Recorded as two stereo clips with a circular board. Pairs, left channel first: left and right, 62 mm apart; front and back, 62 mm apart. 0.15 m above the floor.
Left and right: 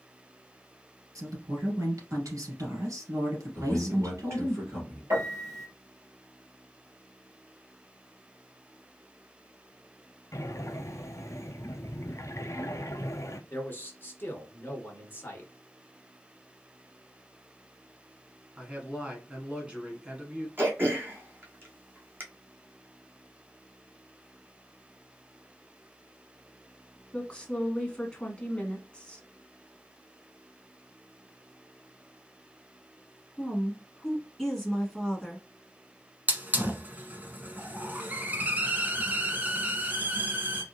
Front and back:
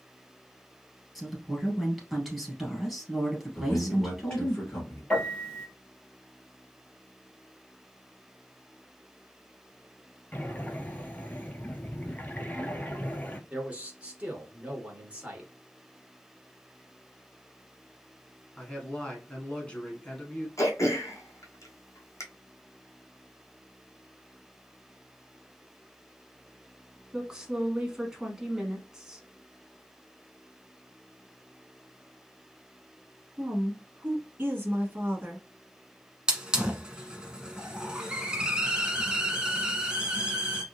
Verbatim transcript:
So the porter went unto Sir Doras, lord of the place, and told him for company. There was still no one in sight. I had light and luxury and amusement. Look slowly for twenty minutes. Um, who is my father?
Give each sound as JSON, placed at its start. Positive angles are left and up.
{"t": 1.1, "sound": "a woman speaking", "azimuth_deg": -90, "distance_m": 2.0}
{"t": 3.5, "sound": "a man speaking", "azimuth_deg": -75, "distance_m": 2.5}
{"t": 5.1, "sound": "a piano", "azimuth_deg": -65, "distance_m": 2.0}
{"t": 10.3, "sound": "breathing", "azimuth_deg": 60, "distance_m": 0.6}
{"t": 13.5, "sound": "a man speaking", "azimuth_deg": 125, "distance_m": 1.4}
{"t": 18.6, "sound": "a man speaking", "azimuth_deg": -45, "distance_m": 1.2}
{"t": 20.6, "sound": "throat clearing", "azimuth_deg": -35, "distance_m": 1.2}
{"t": 27.1, "sound": "a woman speaking", "azimuth_deg": 125, "distance_m": 1.1}
{"t": 33.4, "sound": "a woman speaking", "azimuth_deg": 165, "distance_m": 1.2}
{"t": 36.3, "sound": "a hiss", "azimuth_deg": -115, "distance_m": 0.9}